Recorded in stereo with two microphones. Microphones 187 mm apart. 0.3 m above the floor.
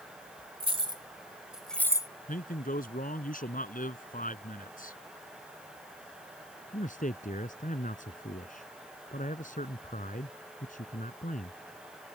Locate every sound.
0.6 s keys jangling: 30° right (ahead or behind); by 2.1 s 20° left (ahead or behind)
2.3 s a man speaking: 50° left (ahead or behind)
6.7 s a man speaking: 45° left (ahead or behind)